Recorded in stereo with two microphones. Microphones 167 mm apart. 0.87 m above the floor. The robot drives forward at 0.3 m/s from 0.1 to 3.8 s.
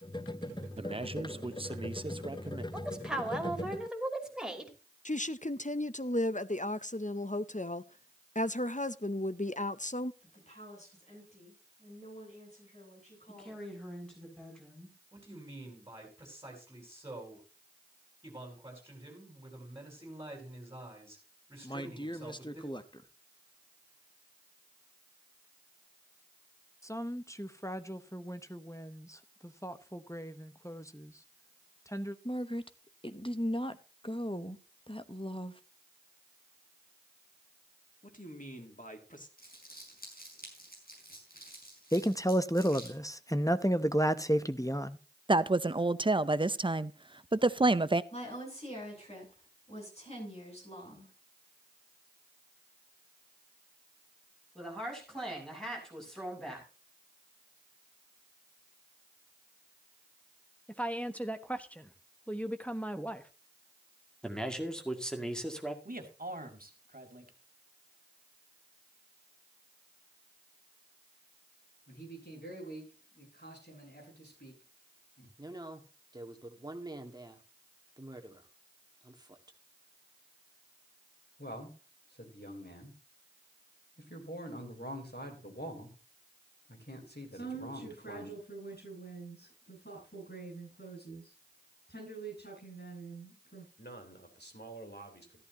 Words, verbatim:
The measures which Synesis recommended. What was Powell over another woman's maid? She should continue to live at the Occidental Hotel, as her husband would be out so... The palace was empty, and no one answered her when she called. He carried her into the bedroom. What do you mean by precisely so? Yvonne questioned him, with a menacing light in his eyes. My dear Mister Collector. Some too fragile for winter winds, the thoughtful grave encloses. Tender... Margaret, it did not go, that love. What do you mean by... They can tell us little of this, and nothing of the glad safety beyond. That was an old tale by this time, but the flame of... My own Sierra trip was ten years long. With a harsh clang, a hatch was thrown back. If I answer that question, will you become my wife? The measures which Synesis rep... We have arms, cried Lincoln. When he became very weak, it cost him an effort to speak. No, no, there was but one man there, the murderer, on foot. Well, said the young man, if you're born on the wrong side of the wall, I can't see that Some it's wrong. Some too fragile for winter winds, the thoughtful grave encloses, tenderly tucking them in from... None of the smaller lobbies could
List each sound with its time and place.
0.8 s a man speaking: 35° right (ahead or behind), 0.9 m; by 2.6 s 25° right (ahead or behind), 1.0 m
2.7 s a woman speaking: 5° right (ahead or behind), 2 m
5.0 s a woman speaking: 45° left (ahead or behind), 0.5 m
10.2 s a woman speaking: 40° left (ahead or behind), 8.5 m
13.3 s a woman speaking: 5° left (ahead or behind), 6.5 m
15.1 s a man speaking: 15° right (ahead or behind), 4.5 m
21.6 s a man speaking: 25° left (ahead or behind), 1.0 m
26.8 s a woman speaking: 15° left (ahead or behind), 0.9 m
32.2 s a woman speaking: 30° left (ahead or behind), 0.9 m
38.0 s a man speaking: 50° left (ahead or behind), 2 m
39.4 s crumpling: 60° left (ahead or behind), 5 m
41.9 s a man speaking: 20° left (ahead or behind), 0.7 m
45.3 s a woman speaking: 30° right (ahead or behind), 0.5 m
48.1 s a woman speaking: 40° left (ahead or behind), 8.5 m
54.5 s a woman speaking: 5° left (ahead or behind), 6.5 m
60.7 s a woman speaking: 10° left (ahead or behind), 1.1 m
64.2 s a man speaking: 5° left (ahead or behind), 2 m
65.8 s a man speaking: 60° right (ahead or behind), 2.5 m
71.9 s a man speaking: 85° left, 7 m
75.4 s a woman speaking: 25° right (ahead or behind), 1.7 m
81.4 s a man speaking: 75° left (ahead or behind), 3.5 m
87.3 s a woman speaking: 75° left (ahead or behind), 10 m
93.8 s a man speaking: 80° left, 3.5 m